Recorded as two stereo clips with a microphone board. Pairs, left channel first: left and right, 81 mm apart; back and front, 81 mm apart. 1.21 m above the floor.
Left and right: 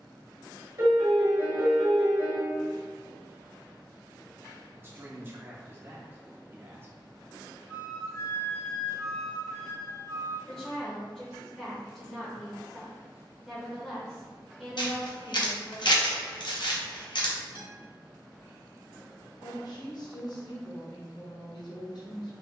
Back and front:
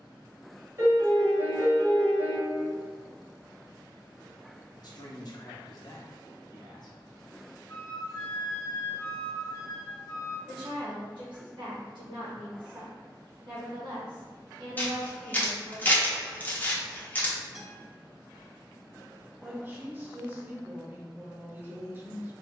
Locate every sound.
0.8 s a piano: 40° right, 1.4 m
4.8 s a man speaking: 150° right, 0.9 m
7.7 s a flute: 140° left, 0.8 m
10.5 s a woman speaking: straight ahead, 1.3 m
14.8 s a camera shutter: 115° left, 0.8 m
17.6 s a guitar: 90° left, 0.9 m
19.4 s a woman speaking: 65° left, 1.2 m